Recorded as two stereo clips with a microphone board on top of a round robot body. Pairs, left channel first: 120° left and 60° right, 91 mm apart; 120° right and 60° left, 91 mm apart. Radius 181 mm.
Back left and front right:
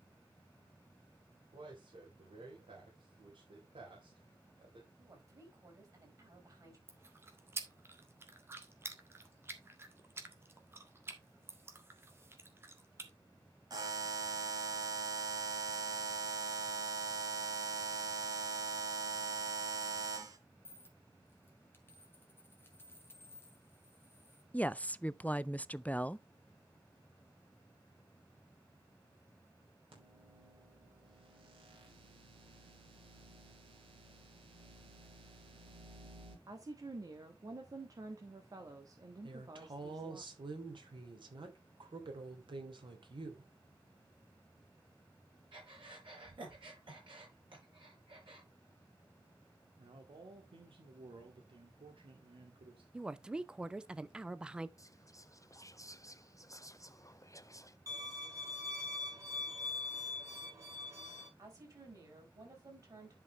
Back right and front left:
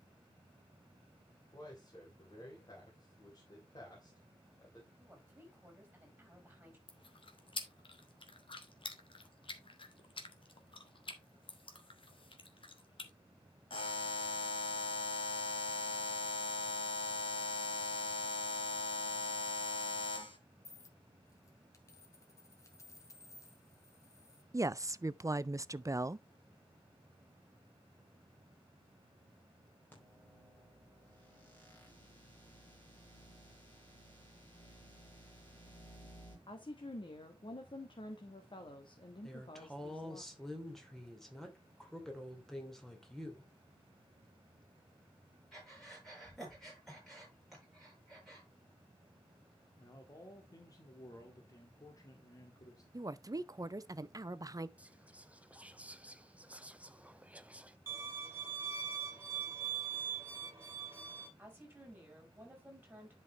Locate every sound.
1.5 s a man speaking: 70° right, 3.5 m
5.0 s a woman speaking: 10° right, 5 m
6.9 s chewing: 125° right, 1.9 m
13.7 s a buzzer: 105° right, 0.7 m
20.6 s a dropped coin: 175° right, 1.7 m
24.5 s a woman speaking: 55° left, 0.6 m
29.9 s a microwave: 50° right, 5 m
36.5 s a woman speaking: 105° right, 1.7 m
39.2 s a woman speaking: 35° right, 3 m
45.5 s breathing: 35° right, 7.5 m
49.8 s a man speaking: 75° right, 2 m
52.9 s a woman speaking: 20° left, 0.8 m
54.8 s whispering: 125° left, 0.7 m
57.9 s a violin: 5° right, 2.5 m
61.4 s a woman speaking: 15° right, 5.5 m